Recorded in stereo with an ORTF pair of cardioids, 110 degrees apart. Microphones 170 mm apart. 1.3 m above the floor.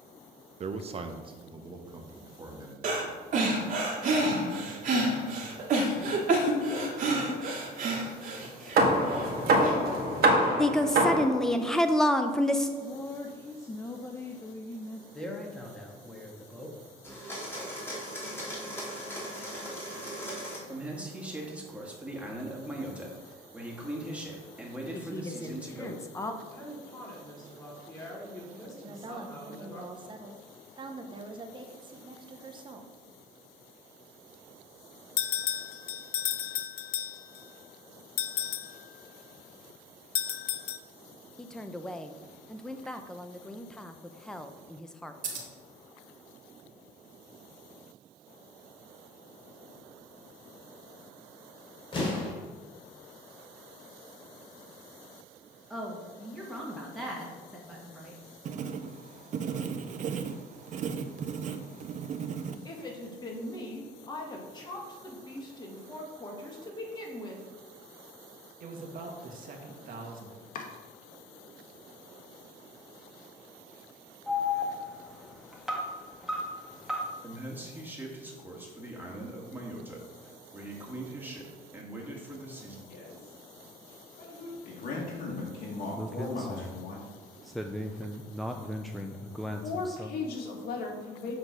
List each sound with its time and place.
0.6 s a man speaking: 45° right, 0.8 m; by 2.7 s 20° right, 2.5 m
2.8 s breathing: 55° right, 2 m
8.8 s hammering: 65° right, 1.6 m
10.6 s a woman speaking: 5° left, 0.5 m
12.8 s a woman speaking: 15° left, 0.7 m
15.1 s a man speaking: 5° left, 1.9 m
17.0 s a blender: 15° left, 3 m
20.7 s a man speaking: 5° right, 2 m
24.9 s a woman speaking: 20° left, 0.9 m
26.4 s a woman speaking: 20° left, 3.5 m
28.8 s a woman speaking: 30° right, 1.1 m
35.2 s a bell: 65° left, 0.6 m
41.4 s a woman speaking: 5° left, 0.7 m
45.2 s scissors: 55° right, 2 m
51.9 s an explosion: 30° left, 3 m
55.7 s a woman speaking: straight ahead, 2 m
58.5 s writing: 50° right, 0.7 m
62.6 s a woman speaking: 25° left, 2 m
68.6 s a man speaking: 55° right, 1.7 m
70.5 s chopping: 55° left, 1.2 m
74.3 s an alarm: 5° right, 1.6 m
77.2 s a man speaking: 10° right, 2 m
82.9 s a woman speaking: 65° left, 2.5 m
84.7 s a man speaking: 55° left, 2 m
86.0 s a man speaking: straight ahead, 0.5 m
89.6 s a woman speaking: 65° left, 2 m